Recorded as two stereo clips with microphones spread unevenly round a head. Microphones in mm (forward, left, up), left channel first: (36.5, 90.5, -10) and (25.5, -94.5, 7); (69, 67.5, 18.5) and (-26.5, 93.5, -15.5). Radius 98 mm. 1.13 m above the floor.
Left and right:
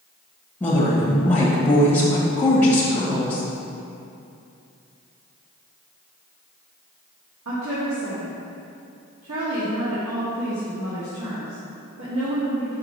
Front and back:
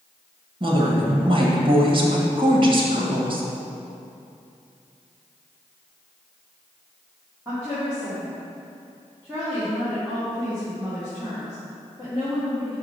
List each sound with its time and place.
0.6 s a woman speaking: 165° left, 1.7 m
7.5 s a woman speaking: 115° right, 2 m